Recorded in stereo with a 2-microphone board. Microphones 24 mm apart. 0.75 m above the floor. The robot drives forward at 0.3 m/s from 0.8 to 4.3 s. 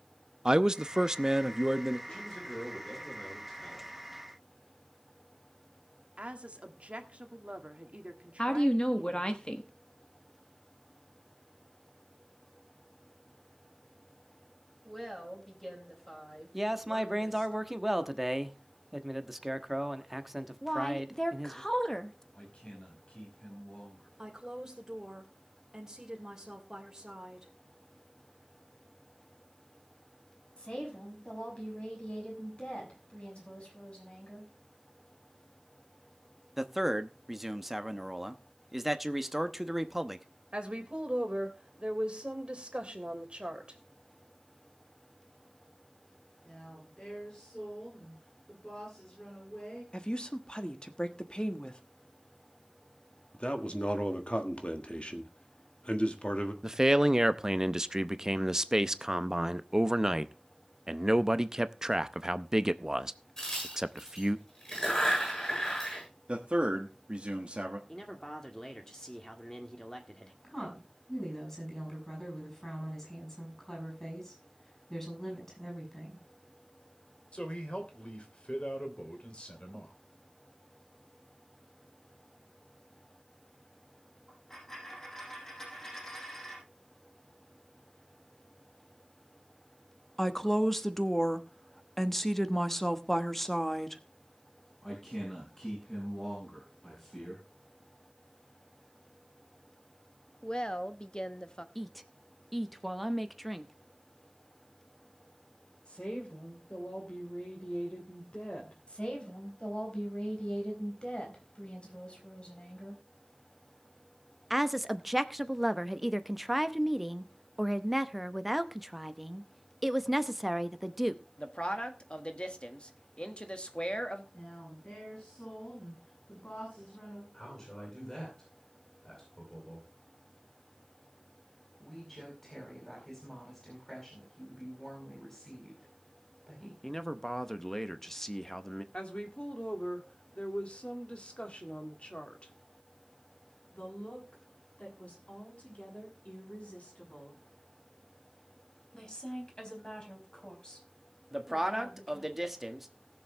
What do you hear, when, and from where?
0.5 s a man speaking: 30° right (ahead or behind), 0.5 m; by 2.0 s 20° right (ahead or behind), 0.8 m
2.1 s a man speaking: 50° left (ahead or behind), 9.5 m; by 4.0 s 55° left (ahead or behind), 9 m
6.2 s a woman speaking: 60° right (ahead or behind), 1.7 m
8.4 s a woman speaking: 45° left (ahead or behind), 1.1 m
14.8 s a woman speaking: 15° left (ahead or behind), 4 m
16.5 s a man speaking: 10° right (ahead or behind), 1.1 m
20.6 s a woman speaking: 20° left (ahead or behind), 1.1 m
22.3 s a man speaking: 55° left (ahead or behind), 5.5 m
24.2 s a woman speaking: 25° right (ahead or behind), 3 m
30.6 s a woman speaking: 55° left (ahead or behind), 6.5 m
36.6 s a man speaking: 5° right (ahead or behind), 0.8 m
40.5 s a woman speaking: 50° right (ahead or behind), 3 m
46.4 s a woman speaking: 30° left (ahead or behind), 10 m
49.9 s a woman speaking: 40° left (ahead or behind), 1.2 m
53.3 s a man speaking: 55° left (ahead or behind), 1.6 m
56.6 s a man speaking: 20° right (ahead or behind), 0.6 m
63.4 s a crack: 30° left (ahead or behind), 9.5 m
66.3 s a man speaking: 50° right (ahead or behind), 1.4 m
67.9 s a man speaking: 25° left (ahead or behind), 1.7 m
70.4 s a woman speaking: 20° left (ahead or behind), 7.5 m
77.3 s a man speaking: 55° left (ahead or behind), 2.5 m
84.3 s a dropped coin: 25° left (ahead or behind), 5.5 m
90.2 s a woman speaking: 10° left (ahead or behind), 1.1 m
94.8 s a man speaking: 30° left (ahead or behind), 6 m
100.4 s a woman speaking: 35° left (ahead or behind), 0.8 m
101.8 s a woman speaking: 5° left (ahead or behind), 0.9 m
105.8 s a woman speaking: 50° left (ahead or behind), 2.5 m
108.9 s a woman speaking: 50° left (ahead or behind), 4 m
114.5 s a woman speaking: 5° right (ahead or behind), 0.8 m
121.4 s a man speaking: 45° left (ahead or behind), 1.5 m
124.3 s a woman speaking: 70° left (ahead or behind), 7.5 m
127.3 s a man speaking: 30° left (ahead or behind), 9.5 m
131.8 s a woman speaking: 15° left (ahead or behind), 5 m
136.8 s a man speaking: 20° left (ahead or behind), 0.8 m
138.9 s a woman speaking: 55° left (ahead or behind), 2.0 m
143.7 s a woman speaking: 65° left (ahead or behind), 7.5 m
148.9 s a woman speaking: 40° left (ahead or behind), 4 m
151.3 s a man speaking: 10° right (ahead or behind), 1.6 m